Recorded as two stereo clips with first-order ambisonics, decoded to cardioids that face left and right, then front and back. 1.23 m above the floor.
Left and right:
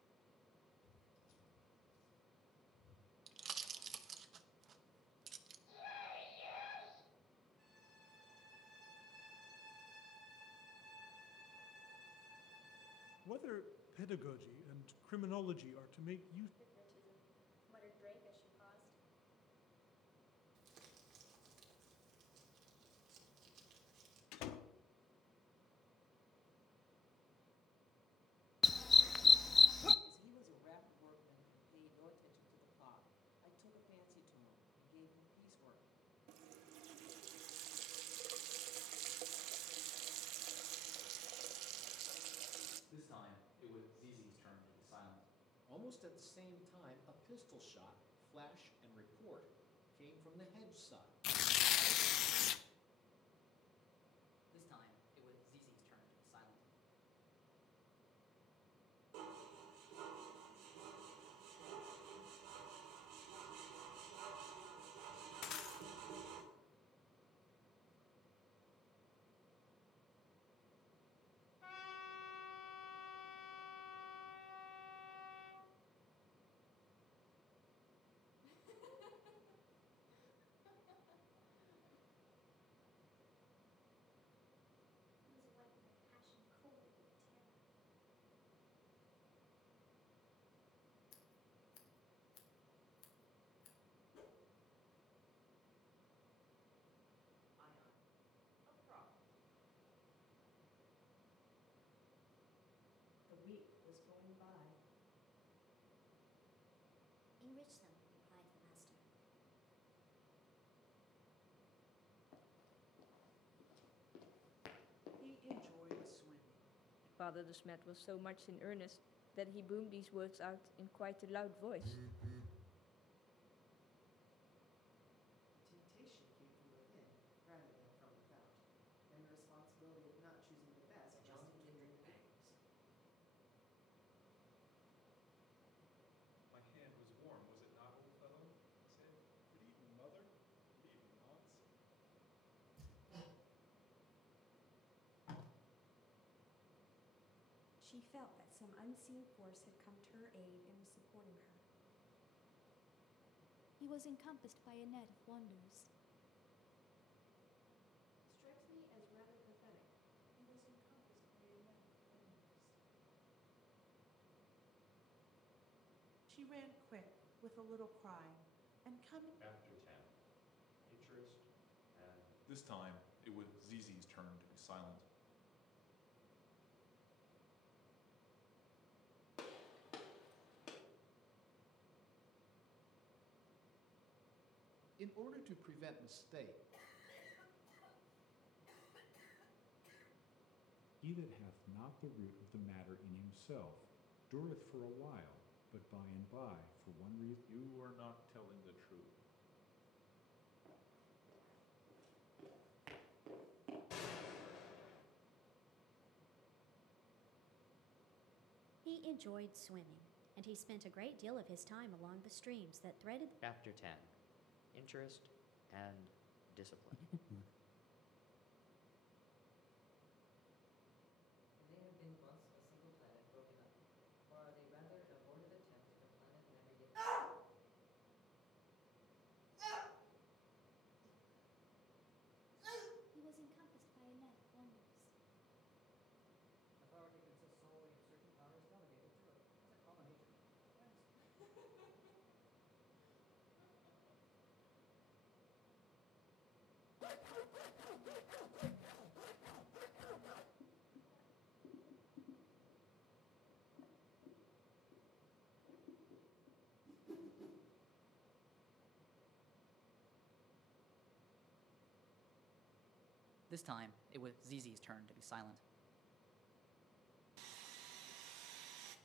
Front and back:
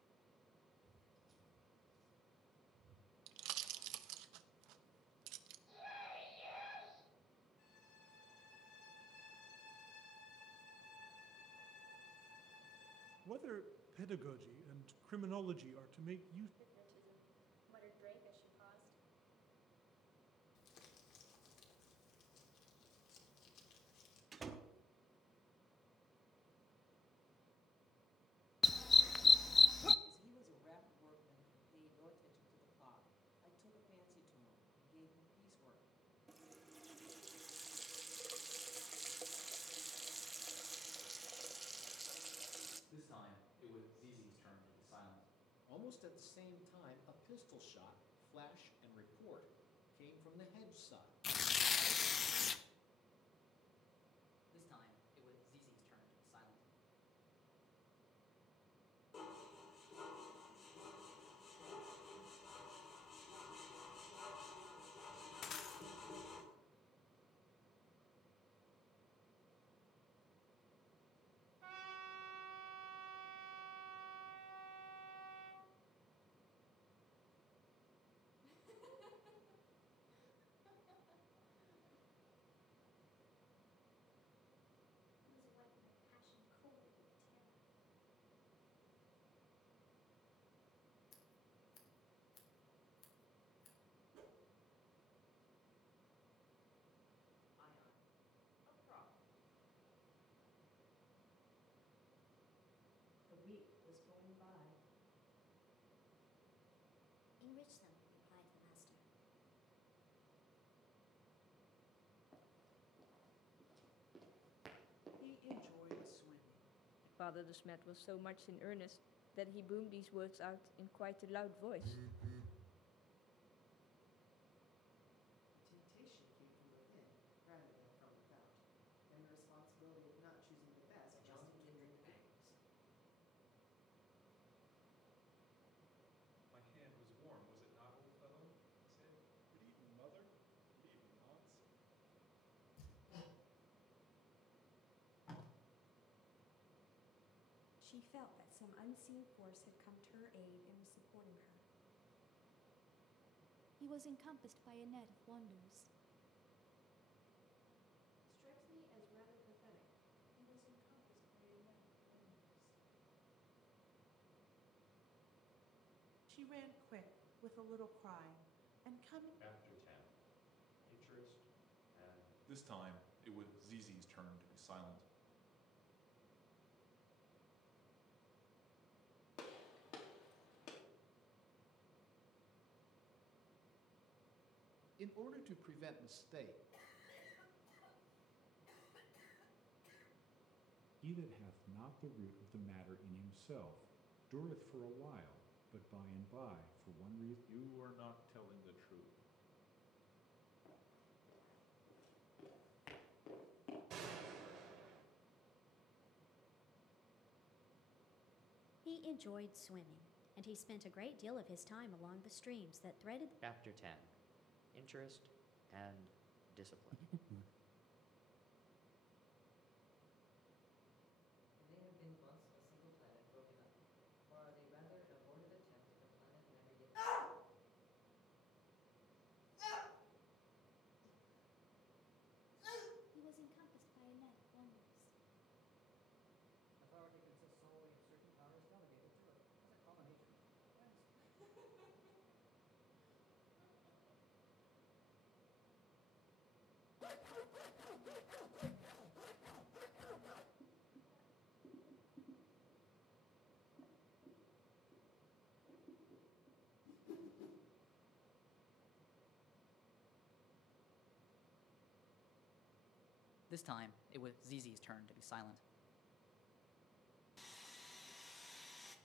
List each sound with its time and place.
0.8 s footsteps: 100° left, 3 m; by 3.1 s 125° left, 3.5 m
3.3 s a pop: 150° right, 0.9 m
5.7 s a scream: 75° left, 6 m
7.6 s a violin: 5° left, 6 m
13.2 s a man speaking: 120° left, 0.9 m
16.6 s a woman speaking: 170° left, 3 m
20.6 s crumpling: 40° right, 3 m
24.3 s a door slam: 110° left, 1.3 m
28.6 s a dog barking: 40° left, 0.6 m
30.1 s a woman speaking: 75° left, 2 m
36.3 s a running tap: 95° right, 0.8 m
42.9 s a man speaking: 50° left, 4 m
45.7 s a man speaking: straight ahead, 2.5 m
51.2 s tearing paper: 60° left, 0.7 m
54.5 s a man speaking: 60° left, 3.5 m
59.1 s dishes clattering: 60° right, 3 m
65.4 s breaking glass: 50° left, 1.2 m
71.6 s a trumpet: 145° left, 5.5 m
78.4 s laughter: 80° left, 8 m
85.3 s a woman speaking: straight ahead, 8.5 m
91.1 s scissors: 55° left, 3 m
94.1 s a whoosh: 140° left, 4 m
97.6 s a man speaking: 30° right, 7 m
103.3 s a woman speaking: 75° left, 7 m
107.4 s a woman speaking: 10° right, 2.5 m
112.3 s running footsteps: 75° left, 2.5 m; by 116.1 s 120° left, 3 m
115.2 s a woman speaking: 5° right, 2.5 m
117.2 s a woman speaking: 35° left, 0.5 m
121.8 s a phone buzzing: 145° right, 1.7 m
125.5 s a man speaking: 10° left, 3.5 m
131.1 s a man speaking: 40° right, 5 m
136.5 s a man speaking: 90° left, 5.5 m
139.5 s a man speaking: 150° left, 3 m
142.8 s hammering: 15° right, 7.5 m
145.3 s tape being pulled: 65° left, 3.5 m
147.8 s a woman speaking: 10° left, 1.8 m
153.8 s a woman speaking: 120° left, 0.7 m
158.2 s a woman speaking: 80° left, 8.5 m
160.3 s a woman speaking: 35° right, 6 m
166.3 s a woman speaking: 150° right, 1.7 m
169.4 s a man speaking: 15° left, 8.5 m
172.5 s a man speaking: 120° left, 2 m
179.4 s a gunshot: 35° left, 3 m
185.0 s a man speaking: 130° right, 1.3 m
186.7 s a cough: 40° left, 6.5 m
191.0 s a man speaking: 115° left, 1.0 m
197.5 s a man speaking: 35° left, 1.8 m
200.7 s running footsteps: 35° right, 7 m; by 203.8 s 45° right, 5.5 m
203.9 s a gunshot: 130° left, 4 m
208.8 s a woman speaking: 60° right, 0.7 m
213.4 s a man speaking: 110° left, 1.1 m
216.9 s breathing: 150° left, 0.6 m
221.6 s a man speaking: 45° left, 5 m
226.9 s a shout: 25° right, 7 m
233.1 s a woman speaking: 10° right, 2.5 m
236.8 s a man speaking: 160° right, 2 m
241.1 s laughter: 90° left, 5.5 m
247.0 s scissors: 65° left, 0.8 m
250.6 s boiling: 90° left, 1.6 m
256.9 s a whoosh: 5° right, 2.5 m
263.5 s a man speaking: 35° right, 0.5 m
267.4 s sawing: 80° right, 1.4 m